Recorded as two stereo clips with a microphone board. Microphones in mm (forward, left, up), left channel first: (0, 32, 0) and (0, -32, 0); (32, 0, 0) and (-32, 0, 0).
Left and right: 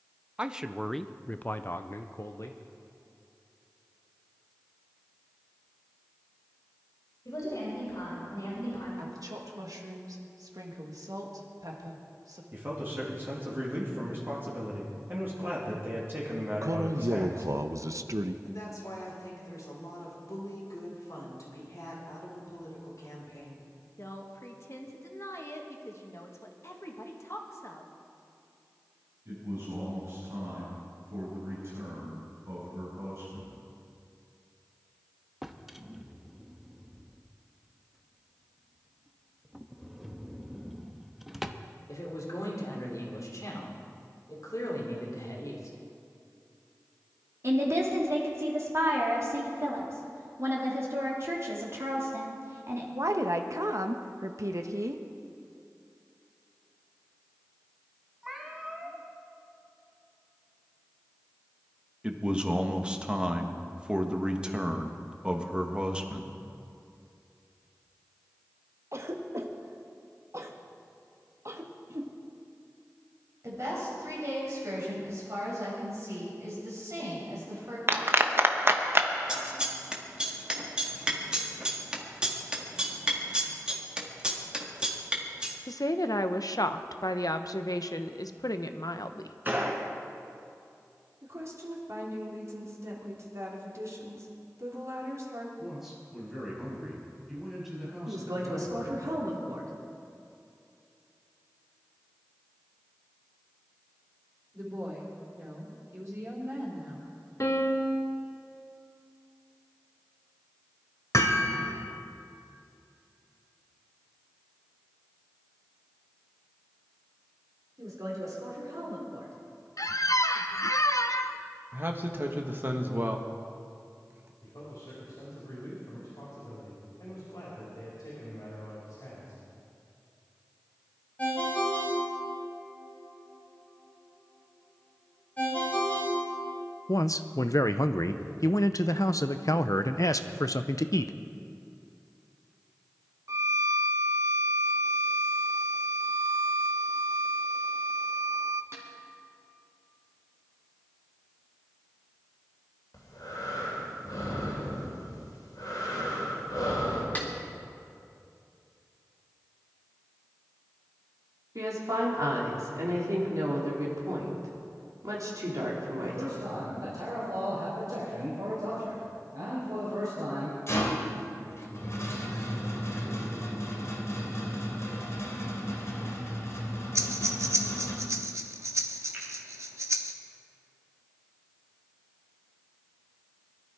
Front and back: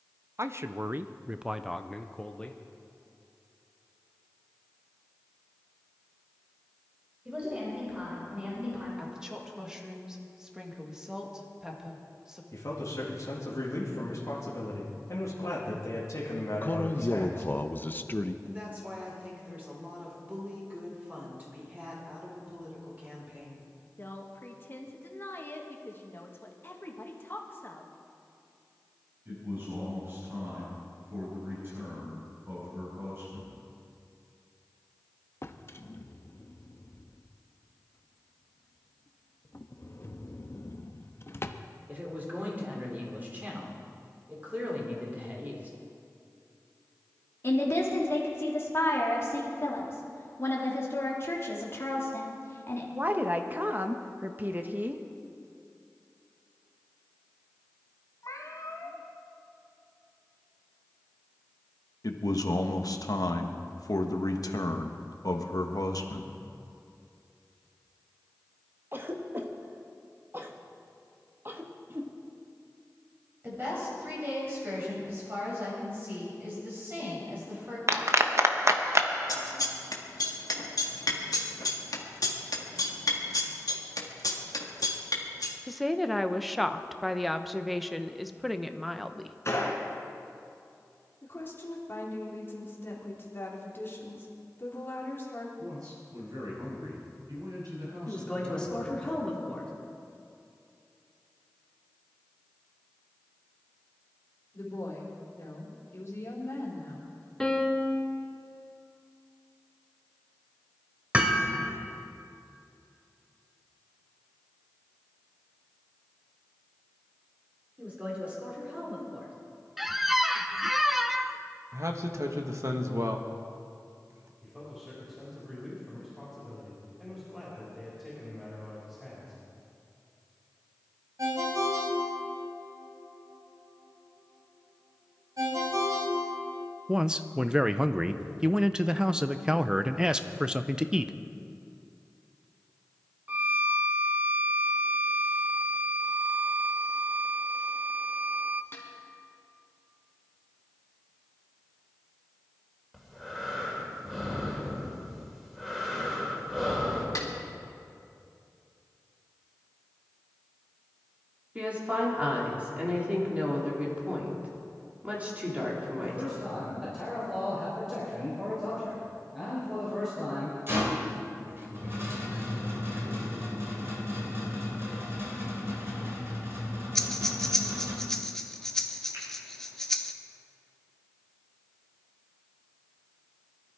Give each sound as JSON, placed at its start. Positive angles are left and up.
{"t": 0.4, "sound": "a man speaking", "azimuth_deg": -160, "distance_m": 0.6}
{"t": 7.2, "sound": "a woman speaking", "azimuth_deg": 110, "distance_m": 5.0}
{"t": 9.0, "sound": "a woman speaking", "azimuth_deg": -100, "distance_m": 2.0}
{"t": 12.5, "sound": "a man speaking", "azimuth_deg": -35, "distance_m": 2.0}
{"t": 16.6, "sound": "a man speaking", "azimuth_deg": -60, "distance_m": 0.8}
{"t": 18.4, "sound": "a woman speaking", "azimuth_deg": 115, "distance_m": 4.5}
{"t": 24.0, "sound": "a woman speaking", "azimuth_deg": 50, "distance_m": 1.7}
{"t": 29.2, "sound": "a man speaking", "azimuth_deg": -130, "distance_m": 6.0}
{"t": 35.4, "sound": "a drawer", "azimuth_deg": -5, "distance_m": 0.7}
{"t": 41.9, "sound": "a man speaking", "azimuth_deg": 115, "distance_m": 3.0}
{"t": 47.4, "sound": "a woman speaking", "azimuth_deg": -50, "distance_m": 2.0}
{"t": 53.0, "sound": "a woman speaking", "azimuth_deg": -120, "distance_m": 1.0}
{"t": 58.2, "sound": "a cat meowing", "azimuth_deg": -5, "distance_m": 2.0}
{"t": 62.0, "sound": "a man speaking", "azimuth_deg": -15, "distance_m": 1.3}
{"t": 68.9, "sound": "a cough", "azimuth_deg": -130, "distance_m": 1.4}
{"t": 73.4, "sound": "a woman speaking", "azimuth_deg": -130, "distance_m": 7.5}
{"t": 77.9, "sound": "a clap", "azimuth_deg": -140, "distance_m": 1.0}
{"t": 79.3, "sound": "scissors", "azimuth_deg": -15, "distance_m": 1.7}
{"t": 85.7, "sound": "a woman speaking", "azimuth_deg": 90, "distance_m": 0.8}
{"t": 89.5, "sound": "a gunshot", "azimuth_deg": -35, "distance_m": 2.5}
{"t": 91.2, "sound": "a woman speaking", "azimuth_deg": -55, "distance_m": 3.0}
{"t": 95.6, "sound": "a man speaking", "azimuth_deg": -175, "distance_m": 7.0}
{"t": 98.1, "sound": "a woman speaking", "azimuth_deg": -75, "distance_m": 3.0}
{"t": 104.5, "sound": "a woman speaking", "azimuth_deg": -50, "distance_m": 4.0}
{"t": 107.4, "sound": "a piano", "azimuth_deg": 80, "distance_m": 1.4}
{"t": 111.1, "sound": "hammering", "azimuth_deg": 110, "distance_m": 2.0}
{"t": 117.8, "sound": "a woman speaking", "azimuth_deg": -115, "distance_m": 4.5}
{"t": 119.8, "sound": "a squeak", "azimuth_deg": 95, "distance_m": 0.6}
{"t": 121.7, "sound": "a man speaking", "azimuth_deg": -145, "distance_m": 1.4}
{"t": 124.4, "sound": "a man speaking", "azimuth_deg": 95, "distance_m": 4.0}
{"t": 131.2, "sound": "a ringtone", "azimuth_deg": 155, "distance_m": 4.5}
{"t": 136.9, "sound": "a man speaking", "azimuth_deg": 100, "distance_m": 0.6}
{"t": 143.3, "sound": "a violin", "azimuth_deg": -120, "distance_m": 0.5}
{"t": 148.7, "sound": "a snare drum", "azimuth_deg": -50, "distance_m": 3.0}
{"t": 152.9, "sound": "breathing", "azimuth_deg": 95, "distance_m": 3.5}
{"t": 157.2, "sound": "a snare drum", "azimuth_deg": 30, "distance_m": 2.5}
{"t": 161.6, "sound": "a woman speaking", "azimuth_deg": -115, "distance_m": 3.5}
{"t": 166.0, "sound": "a man speaking", "azimuth_deg": -100, "distance_m": 4.5}
{"t": 170.7, "sound": "a rattle", "azimuth_deg": 130, "distance_m": 3.0}
{"t": 176.9, "sound": "breathing", "azimuth_deg": -80, "distance_m": 0.9}
{"t": 179.1, "sound": "a finger snap", "azimuth_deg": -155, "distance_m": 6.5}